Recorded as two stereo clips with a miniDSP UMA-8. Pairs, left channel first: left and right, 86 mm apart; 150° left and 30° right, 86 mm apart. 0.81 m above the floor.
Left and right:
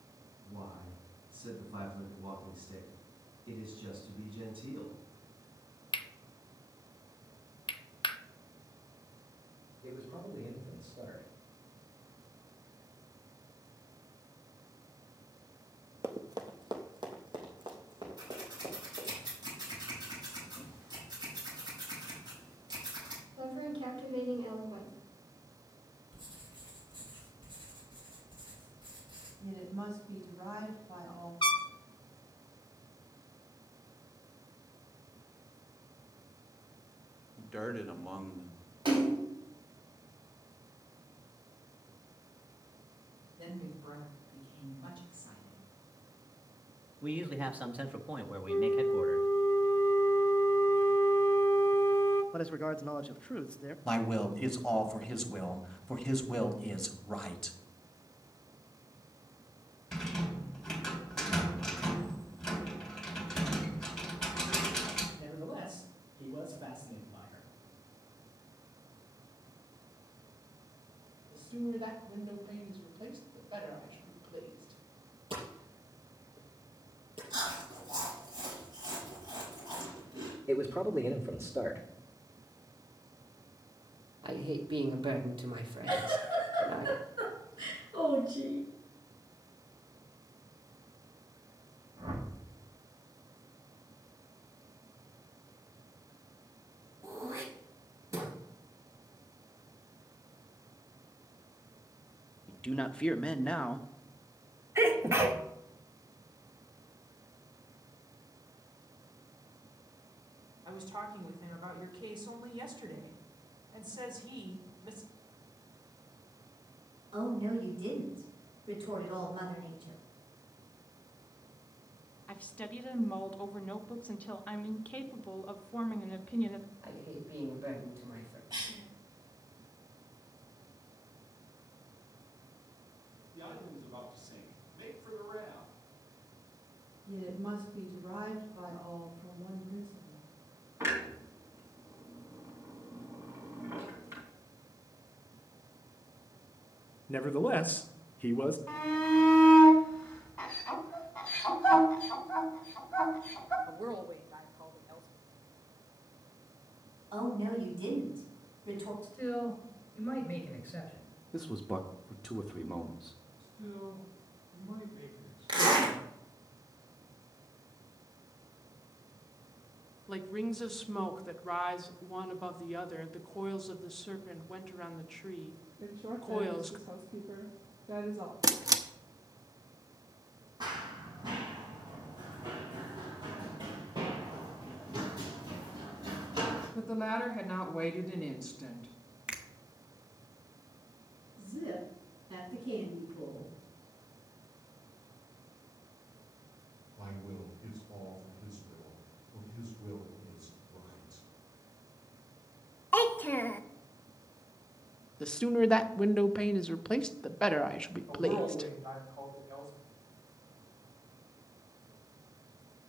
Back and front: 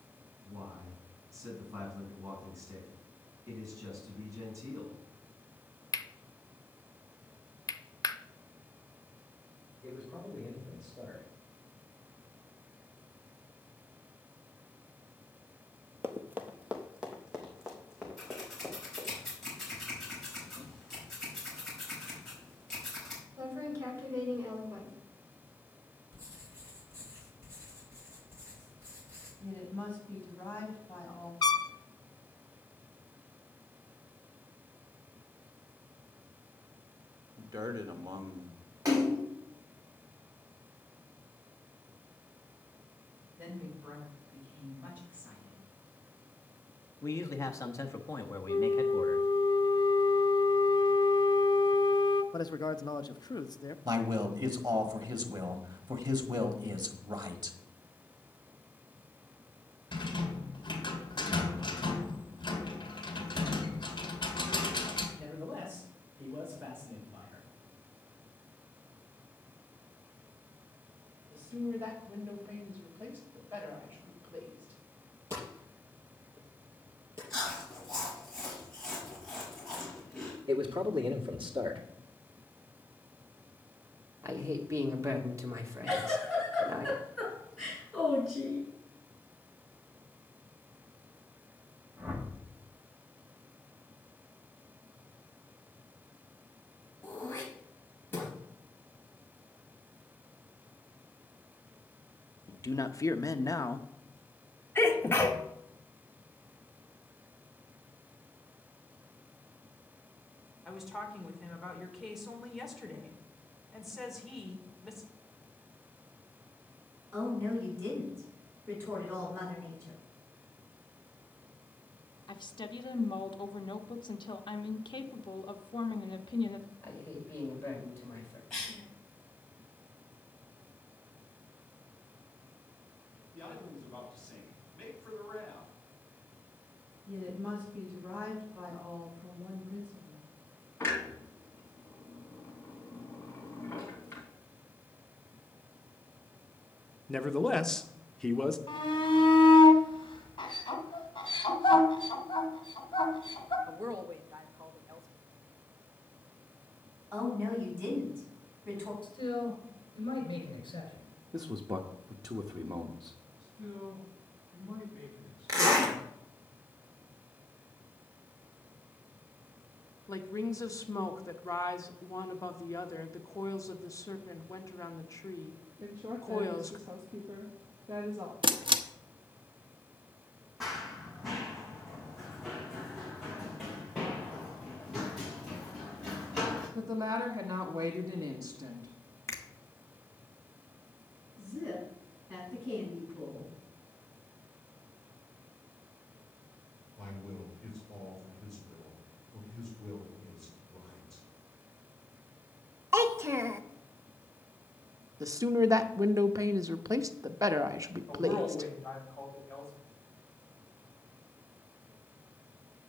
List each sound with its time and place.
0.4 s a man speaking: 85° right, 6 m
5.9 s cutlery clinking: 105° left, 0.6 m
9.8 s a man speaking: 115° right, 4 m
16.0 s running footsteps: 65° right, 0.9 m; by 19.1 s 115° right, 4.5 m
18.2 s scissors: 125° right, 5 m
23.4 s a woman speaking: 85° right, 4.5 m
26.1 s writing: 90° right, 4.5 m
29.4 s a woman speaking: 140° right, 4.5 m
31.4 s a trumpet: 110° left, 0.6 m
37.4 s a man speaking: 5° right, 1.1 m
38.9 s a splash: 80° right, 4 m
43.4 s a woman speaking: 95° right, 5 m
47.0 s a man speaking: 160° right, 1.1 m
48.5 s a flute: 150° left, 0.6 m
52.3 s a man speaking: 165° left, 0.5 m
53.9 s a man speaking: 5° left, 1.3 m
59.9 s a rattle: 175° left, 2.5 m
65.2 s a man speaking: 90° right, 3.5 m
71.3 s a woman speaking: 100° right, 4.5 m
75.3 s hammering: 85° right, 7 m
77.3 s chewing: 125° right, 5 m
80.5 s a man speaking: 35° right, 1.8 m
84.2 s a man speaking: 80° right, 1.7 m
85.9 s a giggle: 120° right, 5.5 m
92.0 s a whoosh: 100° right, 1.8 m
97.0 s throat clearing: 145° right, 3 m
102.5 s a man speaking: 165° left, 0.7 m
104.8 s a sneeze: 150° right, 1.7 m
110.7 s a woman speaking: 120° right, 2.5 m
117.1 s a woman speaking: 90° right, 7 m
122.3 s a woman speaking: 160° left, 0.9 m
126.8 s a man speaking: 150° right, 4 m
128.5 s a cough: 125° right, 6.5 m
133.3 s a man speaking: 125° right, 5.5 m
137.1 s a woman speaking: 100° right, 5 m
140.8 s a clunk: 150° right, 3 m
147.1 s a man speaking: 80° left, 0.7 m
148.7 s a shout: 165° left, 2.5 m
153.7 s a woman speaking: 65° right, 1.2 m
157.1 s a woman speaking: 95° right, 6 m
159.0 s a man speaking: 160° left, 3 m
161.3 s a man speaking: straight ahead, 0.8 m
163.4 s a man speaking: 105° right, 6.5 m
165.5 s a zipper: 80° right, 3 m
170.1 s a woman speaking: 175° left, 1.1 m
175.8 s a woman speaking: 75° right, 1.3 m
178.4 s a camera shutter: 45° right, 0.7 m
180.6 s running footsteps: 115° right, 2 m; by 186.7 s 120° right, 6.5 m
186.8 s a woman speaking: 15° left, 1.5 m
189.3 s a finger snap: 165° right, 1.2 m
191.4 s a woman speaking: 100° right, 7 m
197.0 s a man speaking: 125° right, 3.5 m
202.9 s a child speaking: 25° left, 0.8 m
205.2 s a woman speaking: 10° left, 0.6 m
208.1 s a woman speaking: 135° right, 5 m